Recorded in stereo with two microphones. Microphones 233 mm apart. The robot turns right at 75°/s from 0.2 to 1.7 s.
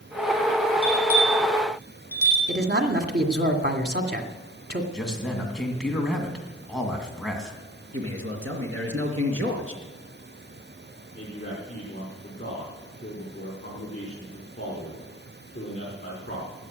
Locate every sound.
0.8 s a bell: 70° right (ahead or behind), 5.5 m; by 2.4 s 45° right (ahead or behind), 5.5 m
2.5 s a man speaking: 45° right (ahead or behind), 1.8 m
4.9 s a man speaking: 5° left (ahead or behind), 2.5 m
7.9 s a man speaking: 70° right (ahead or behind), 3 m
11.2 s a man speaking: 30° left (ahead or behind), 3.5 m